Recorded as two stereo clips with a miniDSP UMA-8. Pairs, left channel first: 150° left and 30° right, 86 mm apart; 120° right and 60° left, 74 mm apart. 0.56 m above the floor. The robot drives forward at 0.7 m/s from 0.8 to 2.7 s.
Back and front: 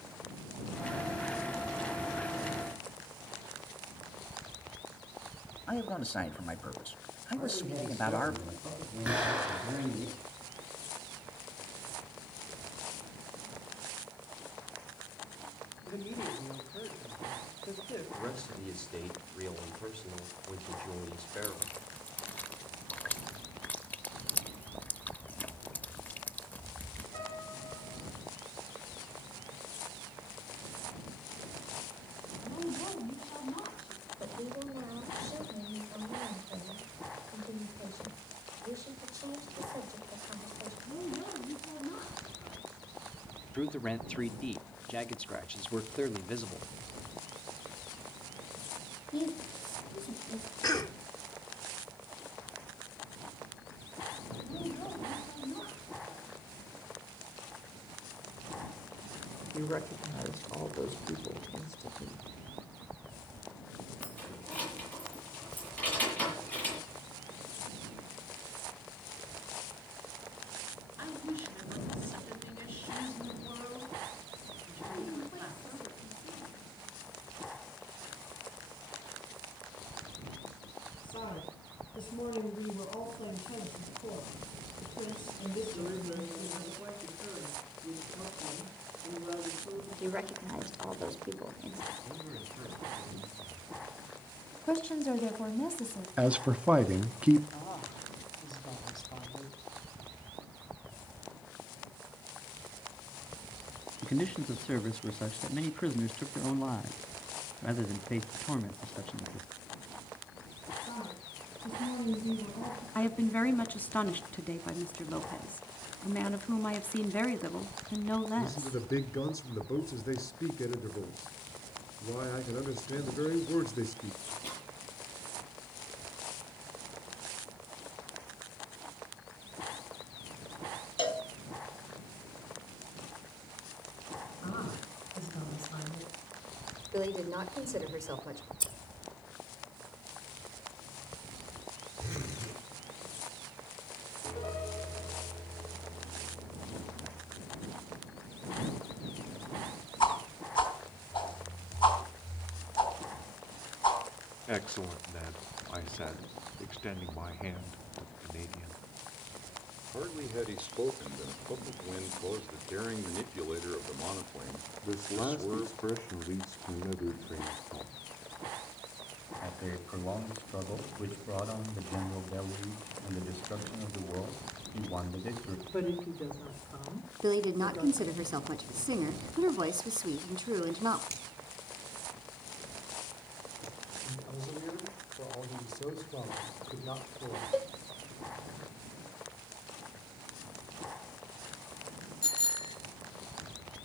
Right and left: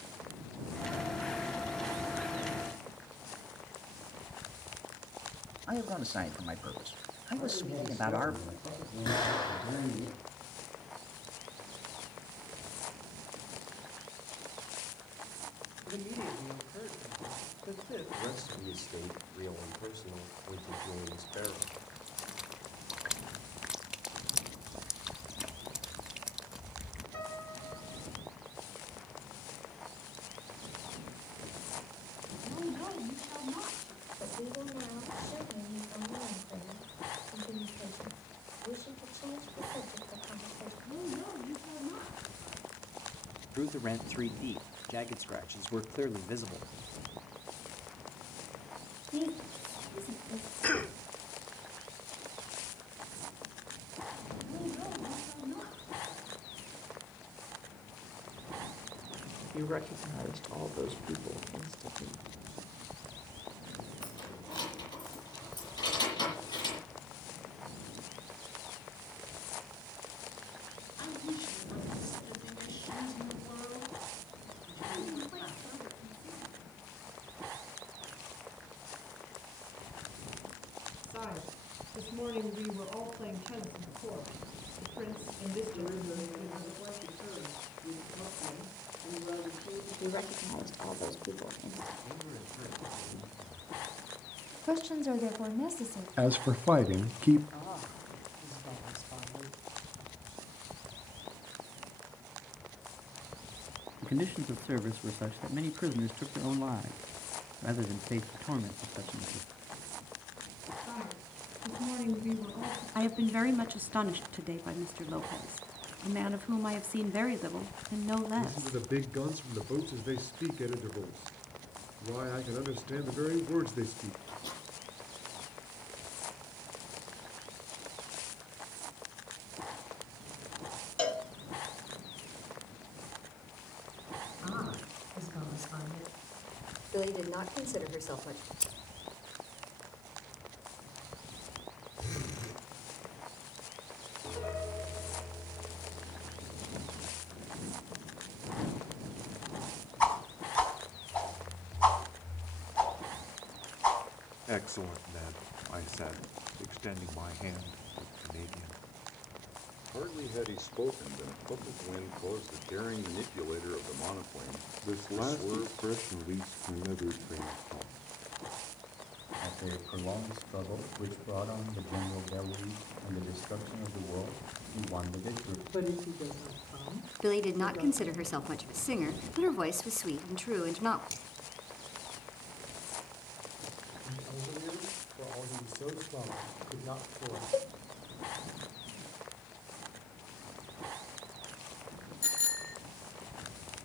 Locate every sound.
5.7 s a man speaking: 115° left, 0.9 m
7.4 s a man speaking: 105° right, 5 m
9.1 s an explosion: 105° right, 8 m
15.9 s a man speaking: 170° right, 2 m
18.1 s a man speaking: 130° right, 2.5 m
21.4 s dripping: 125° left, 0.7 m
27.1 s a piano: 175° left, 8.5 m
32.4 s a woman speaking: 145° left, 5.5 m
34.2 s a woman speaking: 75° right, 3 m
40.9 s a woman speaking: 165° right, 5 m
43.5 s a man speaking: 140° right, 0.7 m
49.1 s a woman speaking: 125° left, 3.5 m
50.6 s a cough: 175° left, 1.1 m
54.4 s a woman speaking: straight behind, 4 m
59.5 s a woman speaking: 165° left, 1.1 m
64.0 s keys jangling: 140° right, 9 m
71.0 s a woman speaking: 95° right, 6.5 m
74.8 s a woman speaking: 175° left, 4.5 m
81.0 s a woman speaking: 130° left, 5.5 m
85.7 s a woman speaking: 105° right, 7 m
90.0 s a woman speaking: 110° right, 1.4 m
92.0 s a man speaking: 105° right, 5 m
94.7 s a woman speaking: 125° left, 1.3 m
96.2 s a man speaking: 30° left, 0.7 m
97.5 s a woman speaking: 175° right, 2.5 m
104.0 s a man speaking: 80° left, 0.8 m
110.8 s a woman speaking: 135° left, 6 m
113.0 s a woman speaking: 100° left, 1.0 m
118.4 s a man speaking: 125° left, 1.8 m
124.2 s a microwave: 145° right, 9 m
131.0 s a cowbell: 165° left, 2 m
134.4 s a woman speaking: 155° left, 7 m
136.9 s a woman speaking: 80° right, 2 m
138.6 s scissors: 160° left, 1.5 m
142.0 s a zipper: 90° right, 5.5 m
144.2 s a piano: straight behind, 7 m
150.0 s a whoosh: 165° left, 3 m
154.5 s a man speaking: 145° right, 0.7 m
159.9 s a man speaking: 100° right, 1.1 m
164.8 s a man speaking: 170° right, 1.0 m
169.4 s a man speaking: 145° right, 2.5 m
175.7 s a woman speaking: 140° right, 1.7 m
177.2 s a woman speaking: 30° right, 1.1 m
181.1 s a finger snap: 150° right, 6.5 m
184.0 s a man speaking: 170° right, 3 m
187.5 s a cowbell: 110° right, 0.5 m
192.2 s a bicycle bell: 50° right, 4 m